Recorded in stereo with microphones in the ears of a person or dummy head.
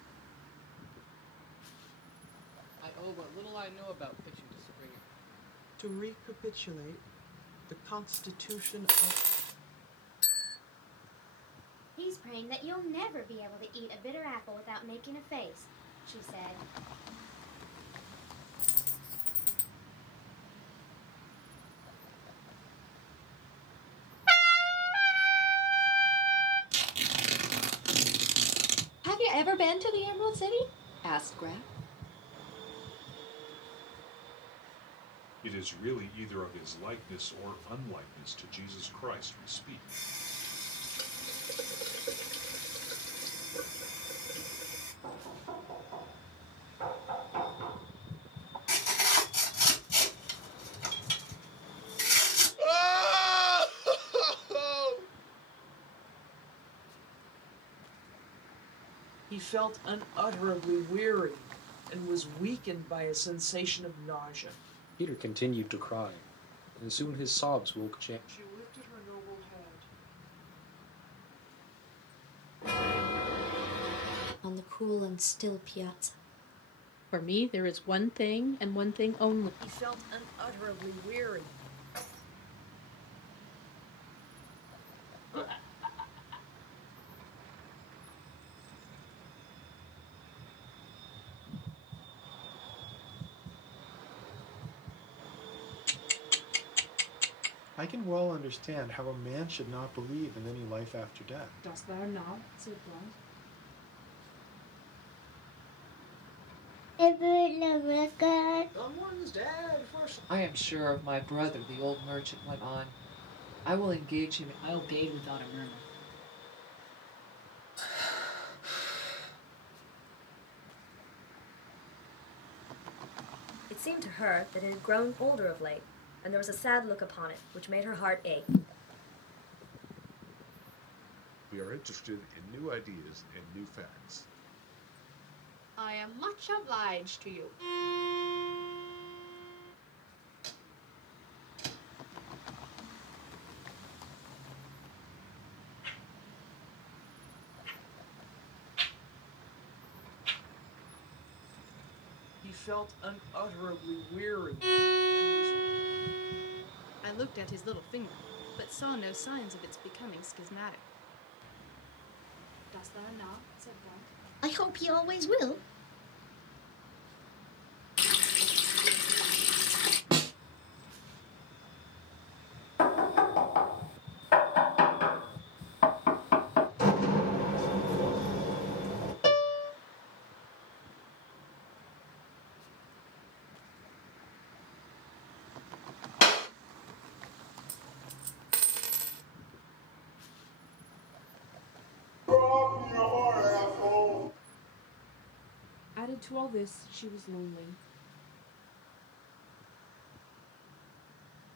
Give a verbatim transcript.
I owe what little I know about fiction to Sabrina. To recapitulate the Constitution of... He's praying that you'll never be able to eat a bitter apple without making a face, she said. Have you ever been to the Emerald City? Asked Graf. It is really either of his likeness or unlikeness to Jesus Christ we speak. He felt unutterably weary and was weakened by a sensation of nausea. Peter continued to cry, and soon his sobs woke Jane. She lifted her noble head. On the cool and still piazza. For me, there is one thing, and one thing only. He felt unutterably weary. I can well understand how a man should not believe in any life after death. Dost thou now? said Blunt. Someone's dead for some... I am sure of my brother, the old merchant went on. I will engage him. I obeyed without a murmur. It seemed to her that it had grown older of late, and there was a sad look upon it, which made her heart ache. We are interested in new ideas and new facts. I am much obliged to you. He felt unutterably weary. I looked at his little finger, but saw no signs of its becoming schismatic. Dost thou not? said Blunt. I hope he always will. Added to all this, she was lonely.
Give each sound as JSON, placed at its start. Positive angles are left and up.
{"t": 2.8, "sound": "a man speaking", "side_deg": -30, "distance_m": 1.2}
{"t": 5.8, "sound": "a woman speaking", "side_deg": 10, "distance_m": 0.7}
{"t": 8.1, "sound": "a dropped coin", "side_deg": -20, "distance_m": 0.9}
{"t": 10.2, "sound": "a bell", "side_deg": 45, "distance_m": 0.5}
{"t": 12.0, "sound": "a woman speaking", "side_deg": 15, "distance_m": 1.7}
{"t": 18.6, "sound": "a dropped coin", "side_deg": 40, "distance_m": 0.7}
{"t": 24.3, "sound": "a trumpet", "side_deg": 5, "distance_m": 1.0}
{"t": 26.7, "sound": "tearing paper", "side_deg": -35, "distance_m": 0.6}
{"t": 29.0, "sound": "a woman speaking", "side_deg": 25, "distance_m": 0.7}
{"t": 35.4, "sound": "a man speaking", "side_deg": 30, "distance_m": 1.8}
{"t": 39.9, "sound": "a running tap", "side_deg": 20, "distance_m": 1.4}
{"t": 45.0, "sound": "knocking", "side_deg": -35, "distance_m": 1.4}
{"t": 48.7, "sound": "tearing paper", "side_deg": 50, "distance_m": 1.7}
{"t": 52.6, "sound": "crying", "side_deg": 0, "distance_m": 0.6}
{"t": 59.3, "sound": "a woman speaking", "side_deg": -30, "distance_m": 1.2}
{"t": 65.0, "sound": "a man speaking", "side_deg": 20, "distance_m": 0.8}
{"t": 68.3, "sound": "a woman speaking", "side_deg": 40, "distance_m": 3.0}
{"t": 72.6, "sound": "a chime", "side_deg": 45, "distance_m": 1.4}
{"t": 74.4, "sound": "a woman speaking", "side_deg": 50, "distance_m": 1.1}
{"t": 77.1, "sound": "a woman speaking", "side_deg": 40, "distance_m": 0.5}
{"t": 79.6, "sound": "a woman speaking", "side_deg": -60, "distance_m": 0.8}
{"t": 81.9, "sound": "keys jangling", "side_deg": 15, "distance_m": 3.0}
{"t": 85.3, "sound": "laughter", "side_deg": 80, "distance_m": 0.7}
{"t": 91.5, "sound": "a thud", "side_deg": -15, "distance_m": 1.5}
{"t": 95.9, "sound": "ticking", "side_deg": 15, "distance_m": 0.5}
{"t": 97.8, "sound": "a man speaking", "side_deg": -5, "distance_m": 1.1}
{"t": 101.6, "sound": "a woman speaking", "side_deg": 50, "distance_m": 2.5}
{"t": 107.0, "sound": "singing", "side_deg": 25, "distance_m": 0.8}
{"t": 108.7, "sound": "a man speaking", "side_deg": 55, "distance_m": 2.5}
{"t": 110.3, "sound": "a woman speaking", "side_deg": -10, "distance_m": 1.2}
{"t": 114.6, "sound": "a man speaking", "side_deg": 50, "distance_m": 2.0}
{"t": 117.8, "sound": "breathing", "side_deg": 45, "distance_m": 1.3}
{"t": 123.7, "sound": "a woman speaking", "side_deg": 50, "distance_m": 0.9}
{"t": 128.5, "sound": "a thud", "side_deg": 50, "distance_m": 0.7}
{"t": 131.5, "sound": "a man speaking", "side_deg": -15, "distance_m": 0.7}
{"t": 135.8, "sound": "a woman speaking", "side_deg": -50, "distance_m": 0.8}
{"t": 137.6, "sound": "a violin", "side_deg": 25, "distance_m": 3.0}
{"t": 140.4, "sound": "a microwave", "side_deg": -65, "distance_m": 0.7}
{"t": 145.8, "sound": "a whoosh", "side_deg": 55, "distance_m": 2.5}
{"t": 148.8, "sound": "a whoosh", "side_deg": -35, "distance_m": 0.8}
{"t": 152.4, "sound": "a woman speaking", "side_deg": 15, "distance_m": 1.6}
{"t": 154.6, "sound": "a violin", "side_deg": 35, "distance_m": 1.3}
{"t": 157.0, "sound": "a woman speaking", "side_deg": 65, "distance_m": 0.6}
{"t": 162.7, "sound": "a woman speaking", "side_deg": -25, "distance_m": 1.5}
{"t": 164.4, "sound": "a woman speaking", "side_deg": 50, "distance_m": 0.6}
{"t": 168.0, "sound": "a running tap", "side_deg": 55, "distance_m": 0.5}
{"t": 170.1, "sound": "a snare drum", "side_deg": -20, "distance_m": 0.7}
{"t": 172.8, "sound": "knocking", "side_deg": 40, "distance_m": 0.6}
{"t": 176.8, "sound": "a door slam", "side_deg": 45, "distance_m": 2.5}
{"t": 179.2, "sound": "a piano", "side_deg": 35, "distance_m": 2.0}
{"t": 186.2, "sound": "a clap", "side_deg": 45, "distance_m": 2.5}
{"t": 187.7, "sound": "a dropped coin", "side_deg": -30, "distance_m": 0.6}
{"t": 192.3, "sound": "a shout", "side_deg": -15, "distance_m": 1.6}
{"t": 196.0, "sound": "a woman speaking", "side_deg": 45, "distance_m": 0.6}